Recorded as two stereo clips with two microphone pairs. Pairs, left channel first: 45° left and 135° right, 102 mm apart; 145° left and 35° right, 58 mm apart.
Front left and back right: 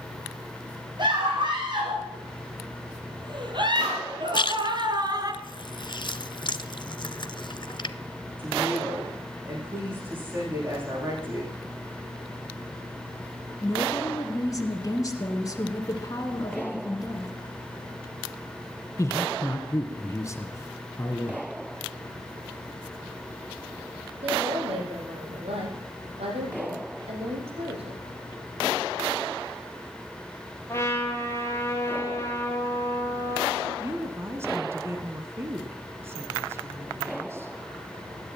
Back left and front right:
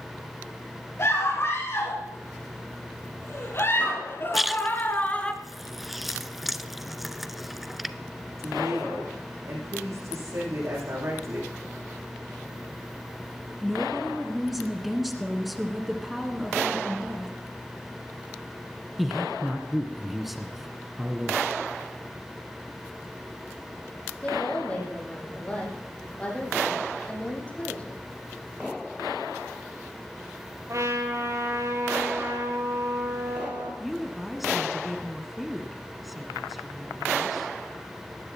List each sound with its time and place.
1.0 s a scream: 175° right, 7.5 m; by 5.3 s 155° right, 1.6 m
4.3 s a splash: 45° left, 0.5 m
8.4 s a woman speaking: 65° right, 8.5 m
13.6 s a woman speaking: 50° left, 1.7 m
19.0 s a man speaking: 45° left, 1.9 m
24.2 s a woman speaking: 145° right, 6 m
30.7 s a trumpet: 15° right, 3 m
33.8 s a woman speaking: 115° right, 1.3 m